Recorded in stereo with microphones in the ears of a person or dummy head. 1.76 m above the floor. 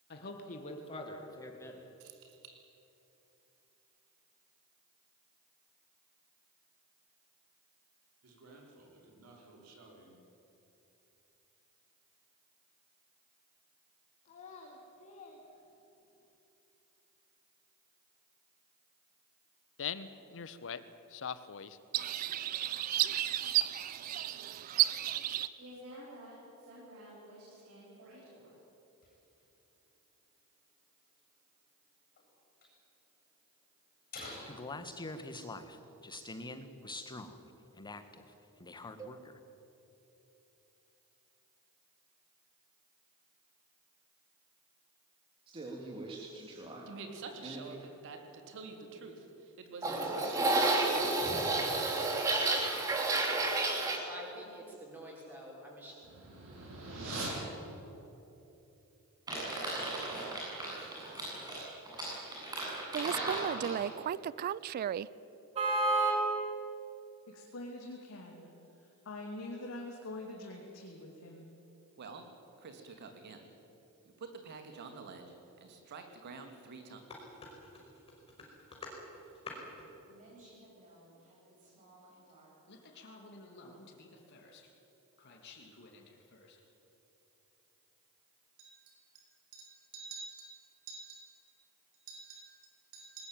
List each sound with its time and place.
0.1 s a man speaking: 55° left (ahead or behind), 1.9 m; by 1.9 s 10° left (ahead or behind), 3 m
2.0 s keys jangling: 70° right (ahead or behind), 2.5 m
8.2 s a man speaking: 85° right, 6 m
14.2 s a child speaking: 40° left (ahead or behind), 2.5 m
19.8 s a man speaking: 70° left (ahead or behind), 1.2 m
21.9 s a bird: 45° right (ahead or behind), 0.7 m
25.6 s a woman speaking: 75° right (ahead or behind), 10 m
29.0 s a door slam: 50° left (ahead or behind), 8 m
34.5 s a man speaking: 25° left (ahead or behind), 1.6 m
39.0 s a cowbell: 20° right (ahead or behind), 1.7 m
45.5 s a man speaking: 30° right (ahead or behind), 3 m
46.9 s a woman speaking: 70° right (ahead or behind), 3.5 m
49.8 s a toilet flushing: 15° right (ahead or behind), 3.5 m
54.1 s a woman speaking: 10° right (ahead or behind), 6.5 m
56.0 s a whoosh: 75° right (ahead or behind), 9.5 m
59.3 s crumpling: 20° right (ahead or behind), 7.5 m
62.9 s a woman speaking: 50° right (ahead or behind), 0.5 m
65.5 s a car horn: 35° right (ahead or behind), 4 m
67.3 s a woman speaking: 70° left (ahead or behind), 3 m
72.0 s a man speaking: 60° right (ahead or behind), 3 m
77.1 s dishes clattering: 30° left (ahead or behind), 5 m
80.0 s a woman speaking: 40° right (ahead or behind), 9.5 m
82.7 s a man speaking: 60° left (ahead or behind), 3 m
88.6 s a clink: 75° right (ahead or behind), 5.5 m